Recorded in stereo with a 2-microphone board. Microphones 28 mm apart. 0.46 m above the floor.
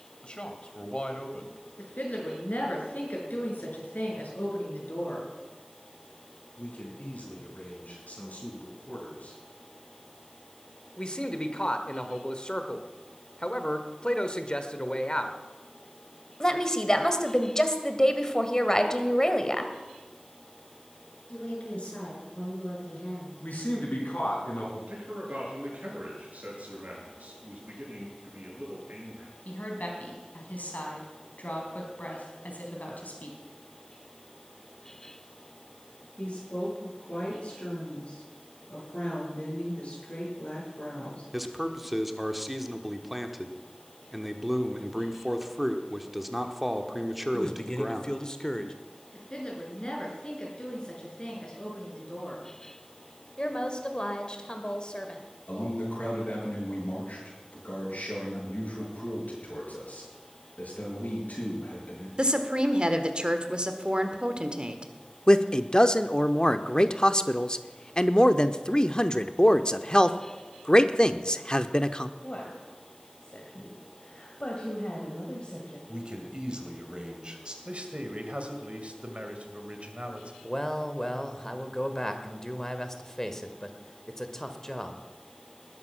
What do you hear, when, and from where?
0.2 s a man speaking: 35° left (ahead or behind), 2 m
1.8 s a woman speaking: 80° left, 5.5 m
6.6 s a man speaking: 65° left (ahead or behind), 5 m
11.0 s a man speaking: 35° left (ahead or behind), 1.5 m
16.4 s a woman speaking: 25° left (ahead or behind), 1.7 m
21.3 s a woman speaking: 50° left (ahead or behind), 7.5 m
23.4 s a man speaking: 80° left, 5.5 m
24.9 s a man speaking: 65° right (ahead or behind), 7 m
29.4 s a woman speaking: 75° left (ahead or behind), 4 m
36.2 s a woman speaking: 45° left (ahead or behind), 9.5 m
41.3 s a man speaking: 5° right (ahead or behind), 1.3 m
47.3 s a man speaking: 25° left (ahead or behind), 1.1 m
49.1 s a woman speaking: 30° left (ahead or behind), 5 m
53.4 s a woman speaking: 35° left (ahead or behind), 1.8 m
55.5 s a man speaking: 65° left (ahead or behind), 7.5 m
62.2 s a woman speaking: 35° right (ahead or behind), 1.4 m
65.3 s a man speaking: 30° left (ahead or behind), 0.8 m
72.2 s a woman speaking: 35° left (ahead or behind), 3 m
75.9 s a man speaking: 35° right (ahead or behind), 2.5 m
77.7 s a man speaking: 45° right (ahead or behind), 2.5 m
80.4 s a man speaking: 20° left (ahead or behind), 1.6 m